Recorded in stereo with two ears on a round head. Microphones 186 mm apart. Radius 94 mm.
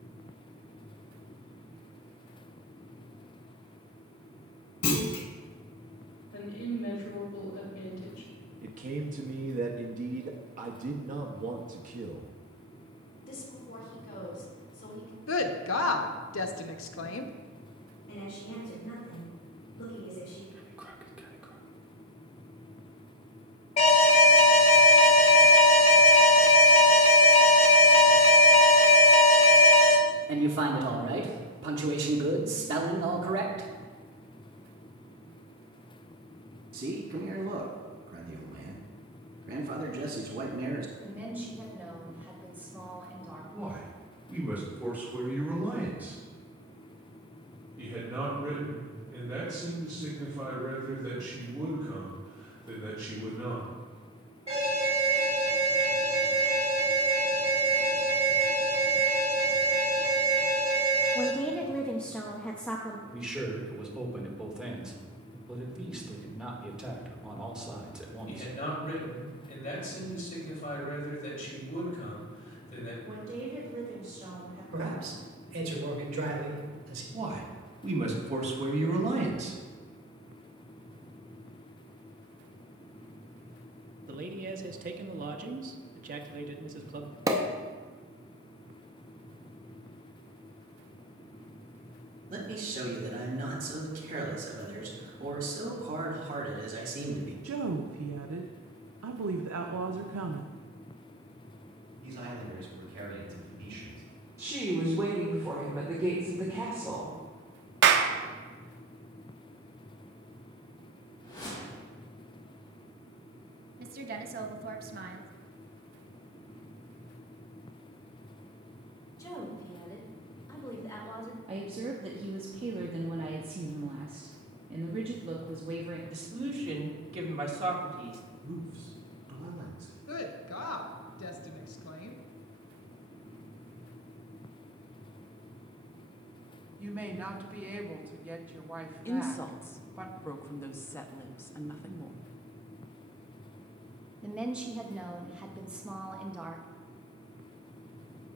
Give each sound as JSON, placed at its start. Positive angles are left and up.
{"t": 4.8, "sound": "a clunk", "side_deg": 80, "distance_m": 1.2}
{"t": 6.3, "sound": "a woman speaking", "side_deg": 70, "distance_m": 1.7}
{"t": 8.6, "sound": "a man speaking", "side_deg": -40, "distance_m": 0.7}
{"t": 13.3, "sound": "a woman speaking", "side_deg": 45, "distance_m": 2.5}
{"t": 15.3, "sound": "a woman speaking", "side_deg": 75, "distance_m": 0.7}
{"t": 18.1, "sound": "a woman speaking", "side_deg": 60, "distance_m": 3.0}
{"t": 20.5, "sound": "whispering", "side_deg": -5, "distance_m": 1.5}
{"t": 23.8, "sound": "an alarm", "side_deg": 35, "distance_m": 1.0}
{"t": 30.3, "sound": "a man speaking", "side_deg": -65, "distance_m": 1.1}
{"t": 36.7, "sound": "a man speaking", "side_deg": -50, "distance_m": 1.0}
{"t": 41.0, "sound": "a woman speaking", "side_deg": -10, "distance_m": 2.5}
{"t": 43.5, "sound": "a man speaking", "side_deg": -10, "distance_m": 3.5}
{"t": 47.8, "sound": "a man speaking", "side_deg": -20, "distance_m": 1.8}
{"t": 54.5, "sound": "an alarm", "side_deg": -35, "distance_m": 3.5}
{"t": 61.1, "sound": "a woman speaking", "side_deg": 5, "distance_m": 0.7}
{"t": 63.1, "sound": "a man speaking", "side_deg": -5, "distance_m": 1.8}
{"t": 68.3, "sound": "a man speaking", "side_deg": 40, "distance_m": 3.0}
{"t": 73.0, "sound": "a woman speaking", "side_deg": -35, "distance_m": 2.5}
{"t": 74.7, "sound": "a man speaking", "side_deg": -80, "distance_m": 2.5}
{"t": 77.1, "sound": "a man speaking", "side_deg": -35, "distance_m": 1.5}
{"t": 84.1, "sound": "a man speaking", "side_deg": -45, "distance_m": 0.9}
{"t": 87.3, "sound": "a pop", "side_deg": -15, "distance_m": 0.8}
{"t": 92.3, "sound": "a man speaking", "side_deg": -50, "distance_m": 2.5}
{"t": 97.4, "sound": "a woman speaking", "side_deg": -75, "distance_m": 0.5}
{"t": 102.0, "sound": "a man speaking", "side_deg": -60, "distance_m": 4.0}
{"t": 104.4, "sound": "a woman speaking", "side_deg": -15, "distance_m": 1.5}
{"t": 107.8, "sound": "a clap", "side_deg": -60, "distance_m": 0.6}
{"t": 111.2, "sound": "a whoosh", "side_deg": 25, "distance_m": 3.0}
{"t": 113.8, "sound": "a woman speaking", "side_deg": -50, "distance_m": 0.9}
{"t": 119.2, "sound": "a woman speaking", "side_deg": 20, "distance_m": 1.9}
{"t": 121.5, "sound": "a woman speaking", "side_deg": -30, "distance_m": 0.7}
{"t": 126.1, "sound": "a man speaking", "side_deg": -35, "distance_m": 1.9}
{"t": 128.4, "sound": "a man speaking", "side_deg": -60, "distance_m": 1.7}
{"t": 130.1, "sound": "a woman speaking", "side_deg": 80, "distance_m": 1.0}
{"t": 136.8, "sound": "a woman speaking", "side_deg": -10, "distance_m": 1.0}
{"t": 139.1, "sound": "a woman speaking", "side_deg": 10, "distance_m": 0.7}
{"t": 144.2, "sound": "a woman speaking", "side_deg": -5, "distance_m": 0.7}